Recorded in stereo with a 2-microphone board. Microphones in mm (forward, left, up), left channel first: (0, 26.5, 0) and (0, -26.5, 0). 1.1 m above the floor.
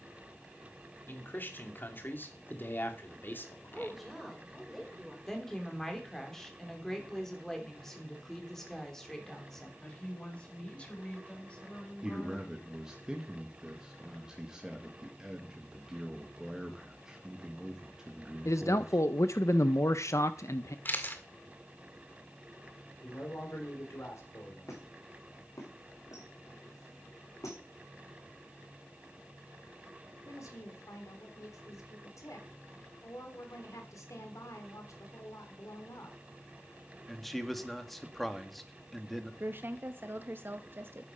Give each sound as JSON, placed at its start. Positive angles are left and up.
{"t": 1.1, "sound": "a man speaking", "side_deg": 35, "distance_m": 2.5}
{"t": 3.7, "sound": "a woman speaking", "side_deg": 5, "distance_m": 5.5}
{"t": 5.3, "sound": "a woman speaking", "side_deg": 5, "distance_m": 3.5}
{"t": 9.8, "sound": "a woman speaking", "side_deg": 20, "distance_m": 8.0}
{"t": 12.0, "sound": "a man speaking", "side_deg": -15, "distance_m": 1.8}
{"t": 18.4, "sound": "a man speaking", "side_deg": 65, "distance_m": 0.5}
{"t": 20.9, "sound": "a camera shutter", "side_deg": 40, "distance_m": 1.6}
{"t": 23.0, "sound": "a man speaking", "side_deg": 55, "distance_m": 4.5}
{"t": 24.7, "sound": "a squeak", "side_deg": 80, "distance_m": 5.5}
{"t": 30.2, "sound": "a woman speaking", "side_deg": 75, "distance_m": 3.5}
{"t": 37.1, "sound": "a man speaking", "side_deg": 0, "distance_m": 1.7}
{"t": 39.4, "sound": "a woman speaking", "side_deg": -40, "distance_m": 1.4}